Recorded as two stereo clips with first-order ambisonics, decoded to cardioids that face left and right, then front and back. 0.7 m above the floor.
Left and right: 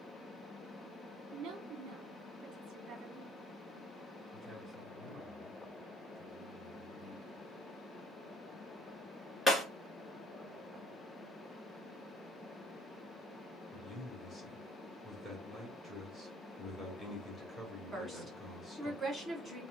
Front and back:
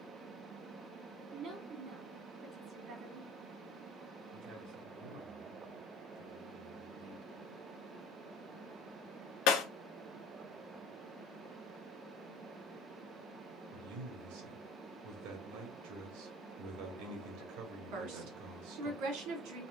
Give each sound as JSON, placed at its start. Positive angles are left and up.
{"t": 1.3, "sound": "a woman speaking", "azimuth_deg": -120, "distance_m": 1.9}
{"t": 4.3, "sound": "a man speaking", "azimuth_deg": -170, "distance_m": 2.5}
{"t": 9.5, "sound": "breaking glass", "azimuth_deg": 0, "distance_m": 1.1}
{"t": 13.7, "sound": "a man speaking", "azimuth_deg": -170, "distance_m": 1.4}
{"t": 17.9, "sound": "a woman speaking", "azimuth_deg": -175, "distance_m": 1.8}